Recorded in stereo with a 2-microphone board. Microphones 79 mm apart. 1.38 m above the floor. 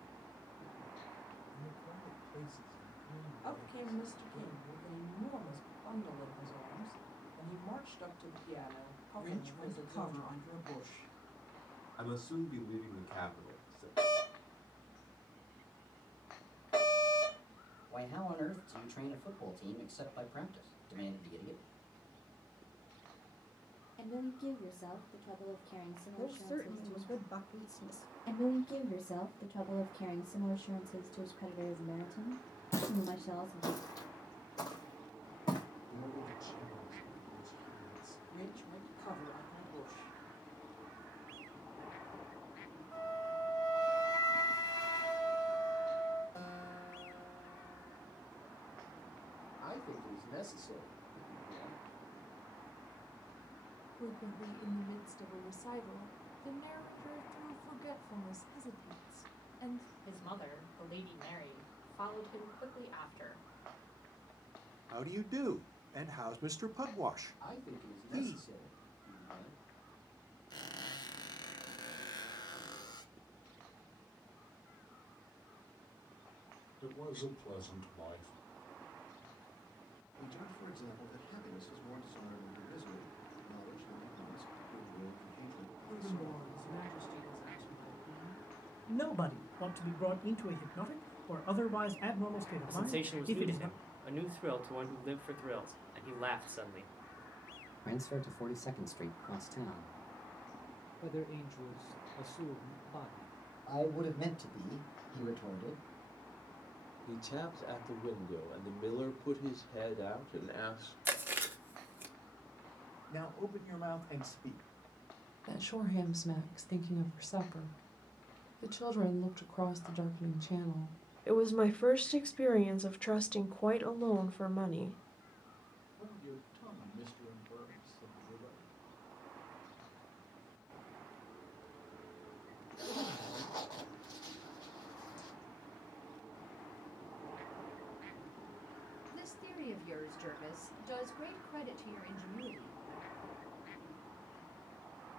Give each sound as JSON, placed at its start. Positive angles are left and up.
{"t": 1.5, "sound": "a man speaking", "side_deg": 75, "distance_m": 3.5}
{"t": 3.4, "sound": "a woman speaking", "side_deg": 75, "distance_m": 2.0}
{"t": 9.2, "sound": "a woman speaking", "side_deg": 75, "distance_m": 2.0}
{"t": 12.0, "sound": "a man speaking", "side_deg": 80, "distance_m": 3.0}
{"t": 14.0, "sound": "a doorbell", "side_deg": 75, "distance_m": 2.5}
{"t": 17.9, "sound": "a man speaking", "side_deg": 85, "distance_m": 3.0}
{"t": 24.0, "sound": "a woman speaking", "side_deg": 60, "distance_m": 0.8}
{"t": 26.2, "sound": "a woman speaking", "side_deg": 45, "distance_m": 0.8}
{"t": 28.3, "sound": "a woman speaking", "side_deg": 65, "distance_m": 0.9}
{"t": 32.7, "sound": "footsteps", "side_deg": 35, "distance_m": 1.6}
{"t": 35.9, "sound": "a man speaking", "side_deg": 50, "distance_m": 3.0}
{"t": 38.3, "sound": "a woman speaking", "side_deg": 65, "distance_m": 1.1}
{"t": 42.9, "sound": "a flute", "side_deg": 50, "distance_m": 3.5}
{"t": 46.4, "sound": "a guitar", "side_deg": 35, "distance_m": 1.8}
{"t": 49.6, "sound": "a man speaking", "side_deg": 55, "distance_m": 2.5}
{"t": 54.0, "sound": "a woman speaking", "side_deg": 45, "distance_m": 1.1}
{"t": 60.0, "sound": "a woman speaking", "side_deg": 65, "distance_m": 2.5}
{"t": 64.9, "sound": "a man speaking", "side_deg": -45, "distance_m": 0.7}
{"t": 67.4, "sound": "a man speaking", "side_deg": 80, "distance_m": 2.0}
{"t": 70.5, "sound": "a squeak", "side_deg": 60, "distance_m": 0.6}
{"t": 76.8, "sound": "a man speaking", "side_deg": 75, "distance_m": 3.5}
{"t": 80.2, "sound": "a man speaking", "side_deg": 80, "distance_m": 1.7}
{"t": 85.9, "sound": "a woman speaking", "side_deg": 85, "distance_m": 3.0}
{"t": 88.9, "sound": "a man speaking", "side_deg": 30, "distance_m": 0.9}
{"t": 92.7, "sound": "a man speaking", "side_deg": -20, "distance_m": 1.0}
{"t": 97.8, "sound": "a man speaking", "side_deg": 45, "distance_m": 0.9}
{"t": 101.0, "sound": "a man speaking", "side_deg": 45, "distance_m": 0.6}
{"t": 103.7, "sound": "a man speaking", "side_deg": 85, "distance_m": 3.0}
{"t": 107.1, "sound": "a man speaking", "side_deg": 50, "distance_m": 1.0}
{"t": 111.0, "sound": "chewing", "side_deg": -25, "distance_m": 0.8}
{"t": 113.1, "sound": "a man speaking", "side_deg": 45, "distance_m": 1.3}
{"t": 115.5, "sound": "a woman speaking", "side_deg": 45, "distance_m": 0.9}
{"t": 121.3, "sound": "a woman speaking", "side_deg": 15, "distance_m": 0.6}
{"t": 126.0, "sound": "a man speaking", "side_deg": 75, "distance_m": 2.0}
{"t": 132.8, "sound": "a zipper", "side_deg": 60, "distance_m": 2.5}
{"t": 139.1, "sound": "a woman speaking", "side_deg": 45, "distance_m": 1.7}